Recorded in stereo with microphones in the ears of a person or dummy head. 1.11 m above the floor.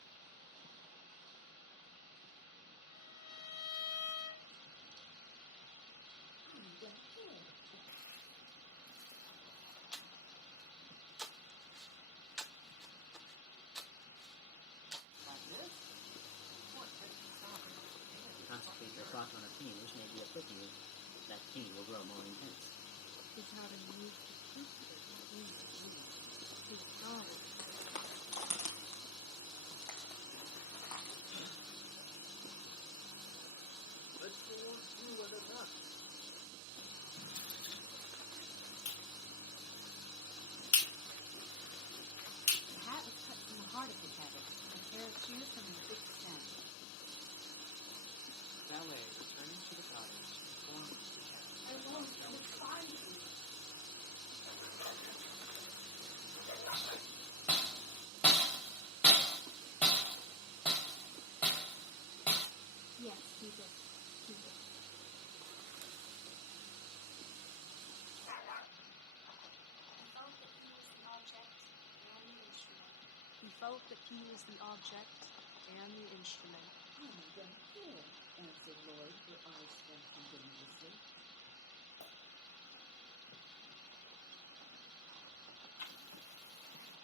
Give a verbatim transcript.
Concentrate your thoughts on a theme which may be applicable, that theme will grow more intense. It's how to move to keep it, not use it. It's hard. Let's go on through whether or not. The hat was cut from the heart of the fabric, and a pair of shoes from the big stem. Ballet, returning to the cottage, forms the cat. I won't, I will find you. Yes, keep it. Keep it. He felt that he was the object and the instrument. Oh, my God, here, answered Lloyd, her eyes flashing dangerously.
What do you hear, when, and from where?
2.9 s a violin: 45° left (ahead or behind), 1.5 m
6.5 s a woman speaking: 65° left (ahead or behind), 3 m
7.9 s crushing: 50° left (ahead or behind), 3 m
9.9 s breathing: 5° left (ahead or behind), 1.2 m
15.2 s a man speaking: 15° right (ahead or behind), 2 m
18.4 s a man speaking: 30° left (ahead or behind), 0.9 m
23.4 s a woman speaking: 55° left (ahead or behind), 0.9 m
27.6 s footsteps: 45° left (ahead or behind), 1.6 m; by 31.2 s 25° left (ahead or behind), 3 m
31.3 s a gasp: 70° left (ahead or behind), 4.5 m
34.2 s a man speaking: 60° left (ahead or behind), 1.9 m
37.2 s a drawer: 65° left (ahead or behind), 6 m
38.9 s a clap: 85° left, 3 m
42.7 s a woman speaking: 25° left (ahead or behind), 2.5 m
48.7 s a man speaking: 25° left (ahead or behind), 1.1 m
51.6 s a woman speaking: 60° left (ahead or behind), 4 m
54.5 s a zipper: 65° left (ahead or behind), 5 m
56.7 s a rattle: 15° left (ahead or behind), 3 m
63.0 s a woman speaking: 15° left (ahead or behind), 1.6 m
68.2 s a dog barking: 55° left (ahead or behind), 1.8 m
70.0 s a woman speaking: 60° left (ahead or behind), 7.5 m
73.4 s a woman speaking: 65° left (ahead or behind), 0.6 m
77.0 s a woman speaking: 5° right (ahead or behind), 1.5 m
82.0 s a clink: 80° left, 4 m
85.8 s writing: 60° left (ahead or behind), 6 m